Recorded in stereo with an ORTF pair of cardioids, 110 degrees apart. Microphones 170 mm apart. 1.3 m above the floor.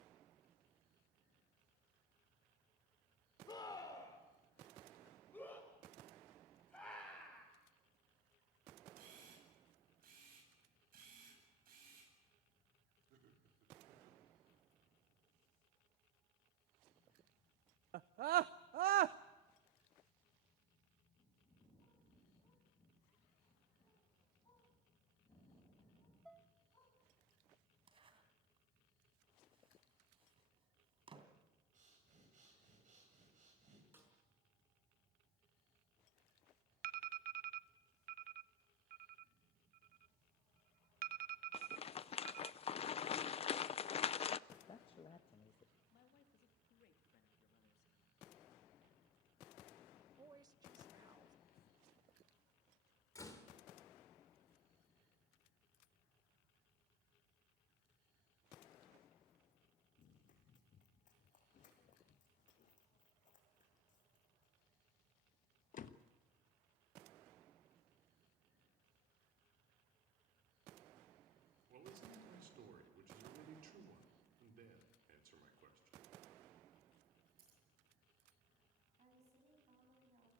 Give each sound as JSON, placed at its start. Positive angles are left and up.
{"t": 3.5, "sound": "a scream", "azimuth_deg": 25, "distance_m": 4.5}
{"t": 8.9, "sound": "a camera shutter", "azimuth_deg": -55, "distance_m": 8.5}
{"t": 13.1, "sound": "laughter", "azimuth_deg": -70, "distance_m": 3.5}
{"t": 17.9, "sound": "a scream", "azimuth_deg": -60, "distance_m": 0.5}
{"t": 21.1, "sound": "a bird", "azimuth_deg": 20, "distance_m": 9.0}
{"t": 26.2, "sound": "dishes clattering", "azimuth_deg": 0, "distance_m": 1.6}
{"t": 27.9, "sound": "a zipper", "azimuth_deg": -30, "distance_m": 3.0}
{"t": 31.7, "sound": "breathing", "azimuth_deg": -45, "distance_m": 9.0}
{"t": 33.9, "sound": "a snare drum", "azimuth_deg": -15, "distance_m": 6.0}
{"t": 36.8, "sound": "an alarm", "azimuth_deg": -55, "distance_m": 0.7}
{"t": 41.5, "sound": "a rattle", "azimuth_deg": 35, "distance_m": 0.6}
{"t": 44.5, "sound": "a man speaking", "azimuth_deg": 30, "distance_m": 1.0}
{"t": 45.9, "sound": "a man speaking", "azimuth_deg": 65, "distance_m": 3.0}
{"t": 50.2, "sound": "a woman speaking", "azimuth_deg": -25, "distance_m": 1.3}
{"t": 51.5, "sound": "breathing", "azimuth_deg": 60, "distance_m": 1.3}
{"t": 53.1, "sound": "a door slam", "azimuth_deg": 20, "distance_m": 3.5}
{"t": 60.0, "sound": "running footsteps", "azimuth_deg": 50, "distance_m": 4.0}
{"t": 65.7, "sound": "a door slam", "azimuth_deg": 50, "distance_m": 1.2}
{"t": 71.7, "sound": "a man speaking", "azimuth_deg": -55, "distance_m": 4.5}
{"t": 77.4, "sound": "scissors", "azimuth_deg": -55, "distance_m": 8.0}
{"t": 79.0, "sound": "a woman speaking", "azimuth_deg": -40, "distance_m": 9.5}